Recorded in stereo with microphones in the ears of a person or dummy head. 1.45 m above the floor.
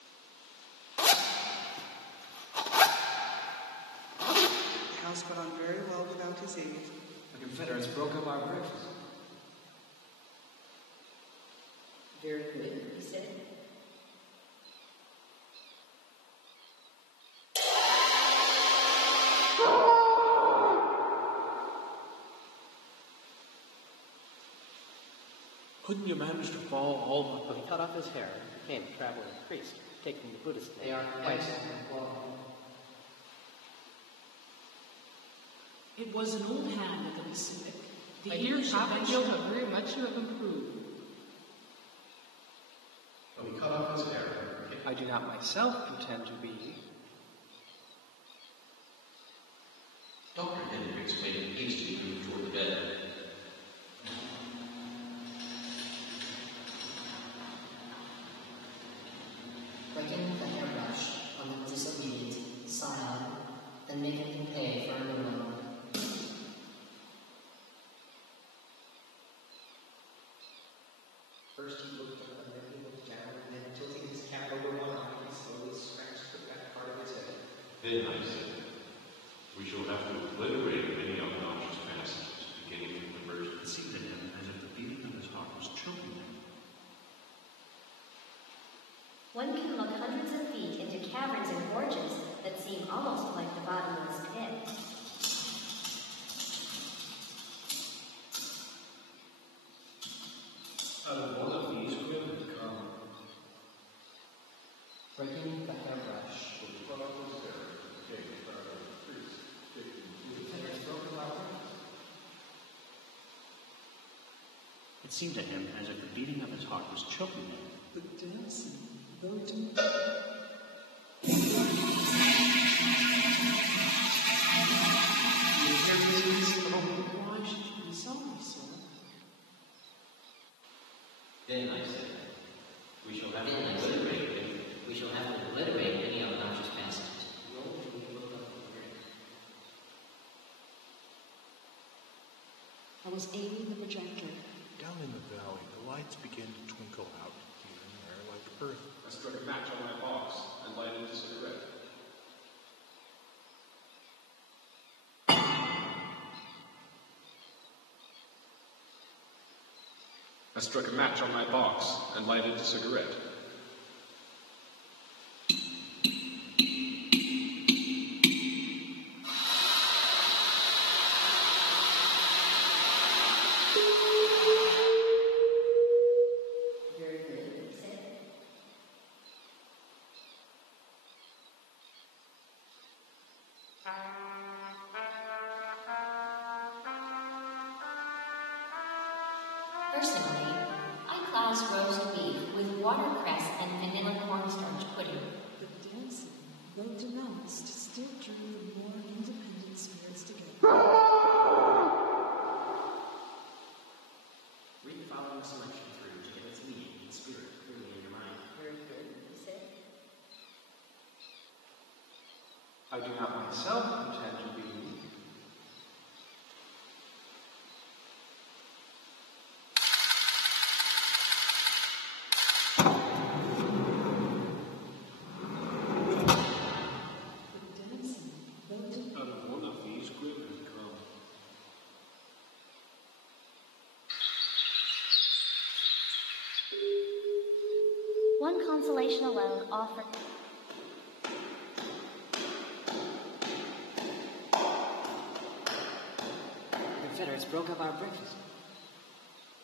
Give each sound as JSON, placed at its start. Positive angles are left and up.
{"t": 1.0, "sound": "a zipper", "side_deg": 15, "distance_m": 0.9}
{"t": 4.9, "sound": "a woman speaking", "side_deg": -55, "distance_m": 1.4}
{"t": 7.3, "sound": "a man speaking", "side_deg": -5, "distance_m": 1.8}
{"t": 12.1, "sound": "a woman speaking", "side_deg": -40, "distance_m": 2.5}
{"t": 17.6, "sound": "a hair dryer", "side_deg": 35, "distance_m": 4.0}
{"t": 19.6, "sound": "a scream", "side_deg": -25, "distance_m": 1.1}
{"t": 25.8, "sound": "a man speaking", "side_deg": -30, "distance_m": 0.6}
{"t": 27.5, "sound": "a man speaking", "side_deg": 35, "distance_m": 0.6}
{"t": 30.8, "sound": "a man speaking", "side_deg": 5, "distance_m": 4.5}
{"t": 36.0, "sound": "a woman speaking", "side_deg": -65, "distance_m": 1.3}
{"t": 38.3, "sound": "a woman speaking", "side_deg": -70, "distance_m": 1.1}
{"t": 43.4, "sound": "a man speaking", "side_deg": -80, "distance_m": 4.5}
{"t": 44.9, "sound": "a man speaking", "side_deg": -50, "distance_m": 0.7}
{"t": 50.4, "sound": "a man speaking", "side_deg": -50, "distance_m": 4.5}
{"t": 54.0, "sound": "a squeak", "side_deg": 10, "distance_m": 2.0}
{"t": 59.9, "sound": "a man speaking", "side_deg": -60, "distance_m": 4.5}
{"t": 65.9, "sound": "a snare drum", "side_deg": -40, "distance_m": 2.0}
{"t": 71.6, "sound": "a man speaking", "side_deg": -30, "distance_m": 2.5}
{"t": 77.8, "sound": "a man speaking", "side_deg": -10, "distance_m": 4.5}
{"t": 83.6, "sound": "a man speaking", "side_deg": -75, "distance_m": 2.0}
{"t": 89.3, "sound": "a woman speaking", "side_deg": 0, "distance_m": 2.5}
{"t": 94.7, "sound": "typing on a keyboard", "side_deg": 0, "distance_m": 3.5}
{"t": 101.0, "sound": "a man speaking", "side_deg": -75, "distance_m": 5.0}
{"t": 105.2, "sound": "a man speaking", "side_deg": 30, "distance_m": 1.4}
{"t": 106.6, "sound": "a man speaking", "side_deg": -40, "distance_m": 2.5}
{"t": 110.3, "sound": "a man speaking", "side_deg": -5, "distance_m": 5.0}
{"t": 115.0, "sound": "a man speaking", "side_deg": -25, "distance_m": 0.8}
{"t": 117.9, "sound": "a woman speaking", "side_deg": -80, "distance_m": 2.0}
{"t": 119.8, "sound": "a cowbell", "side_deg": 0, "distance_m": 2.0}
{"t": 121.2, "sound": "a toilet flushing", "side_deg": -50, "distance_m": 0.6}
{"t": 125.6, "sound": "a woman speaking", "side_deg": -80, "distance_m": 1.8}
{"t": 127.0, "sound": "a woman speaking", "side_deg": -35, "distance_m": 1.7}
{"t": 131.5, "sound": "a man speaking", "side_deg": -40, "distance_m": 4.0}
{"t": 133.4, "sound": "a man speaking", "side_deg": -80, "distance_m": 3.5}
{"t": 137.5, "sound": "a man speaking", "side_deg": -5, "distance_m": 3.0}
{"t": 143.0, "sound": "a woman speaking", "side_deg": -35, "distance_m": 1.1}
{"t": 144.8, "sound": "a man speaking", "side_deg": 40, "distance_m": 0.7}
{"t": 149.0, "sound": "a man speaking", "side_deg": -25, "distance_m": 2.0}
{"t": 155.3, "sound": "a thud", "side_deg": -45, "distance_m": 1.7}
{"t": 160.6, "sound": "a man speaking", "side_deg": -60, "distance_m": 1.0}
{"t": 165.5, "sound": "tapping", "side_deg": -5, "distance_m": 1.2}
{"t": 169.2, "sound": "sawing", "side_deg": 20, "distance_m": 4.5}
{"t": 173.8, "sound": "an alarm", "side_deg": -35, "distance_m": 0.8}
{"t": 176.9, "sound": "a woman speaking", "side_deg": -10, "distance_m": 2.5}
{"t": 183.8, "sound": "a trumpet", "side_deg": 60, "distance_m": 0.8}
{"t": 189.9, "sound": "a woman speaking", "side_deg": -85, "distance_m": 3.0}
{"t": 195.6, "sound": "a woman speaking", "side_deg": -75, "distance_m": 1.3}
{"t": 200.6, "sound": "a scream", "side_deg": -55, "distance_m": 0.5}
{"t": 204.8, "sound": "a man speaking", "side_deg": -60, "distance_m": 1.5}
{"t": 208.5, "sound": "a woman speaking", "side_deg": 15, "distance_m": 2.0}
{"t": 212.9, "sound": "a man speaking", "side_deg": -10, "distance_m": 2.5}
{"t": 219.8, "sound": "a camera shutter", "side_deg": -10, "distance_m": 1.4}
{"t": 222.8, "sound": "a sliding door", "side_deg": 60, "distance_m": 1.0}
{"t": 227.5, "sound": "a woman speaking", "side_deg": -50, "distance_m": 2.5}
{"t": 229.1, "sound": "a man speaking", "side_deg": -80, "distance_m": 1.9}
{"t": 234.1, "sound": "a bird", "side_deg": 45, "distance_m": 0.8}
{"t": 236.7, "sound": "an alarm", "side_deg": -35, "distance_m": 5.0}
{"t": 238.4, "sound": "a woman speaking", "side_deg": 0, "distance_m": 0.7}
{"t": 240.1, "sound": "a clap", "side_deg": -70, "distance_m": 3.5}
{"t": 247.0, "sound": "a man speaking", "side_deg": -15, "distance_m": 0.7}